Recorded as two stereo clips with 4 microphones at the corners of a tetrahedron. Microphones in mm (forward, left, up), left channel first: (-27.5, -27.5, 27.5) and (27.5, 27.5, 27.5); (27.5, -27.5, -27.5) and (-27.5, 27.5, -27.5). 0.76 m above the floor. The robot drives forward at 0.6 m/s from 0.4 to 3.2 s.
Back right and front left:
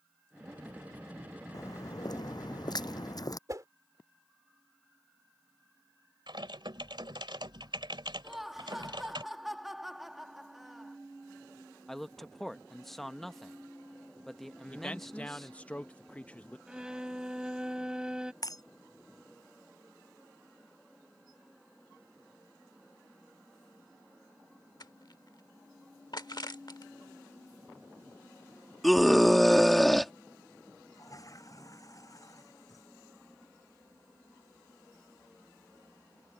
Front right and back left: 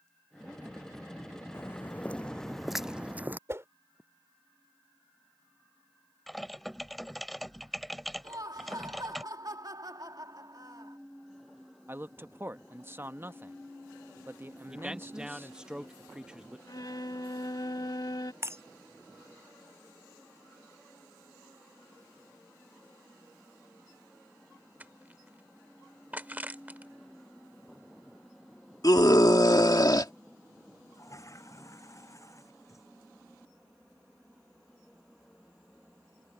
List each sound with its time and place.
1.5 s footsteps: 100° right; by 3.4 s 160° right
3.5 s a whoosh: 85° left
6.3 s typing on a keyboard: 45° left
8.2 s laughter: 130° left
11.9 s a man speaking: 140° left
14.7 s a man speaking: 170° right
16.7 s a violin: 35° right
18.4 s breaking glass: 170° right
24.8 s crushing: 160° right
28.8 s a scream: 45° right
30.9 s a toilet flushing: 95° right